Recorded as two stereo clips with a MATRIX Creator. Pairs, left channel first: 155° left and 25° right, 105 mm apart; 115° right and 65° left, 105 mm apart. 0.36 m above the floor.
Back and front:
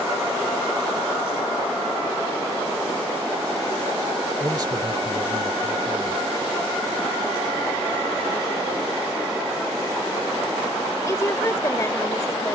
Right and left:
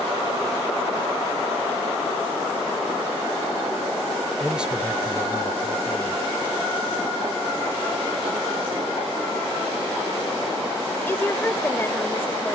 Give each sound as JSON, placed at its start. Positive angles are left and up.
{"t": 4.4, "sound": "a man speaking", "azimuth_deg": -5}
{"t": 11.1, "sound": "a woman speaking", "azimuth_deg": -165}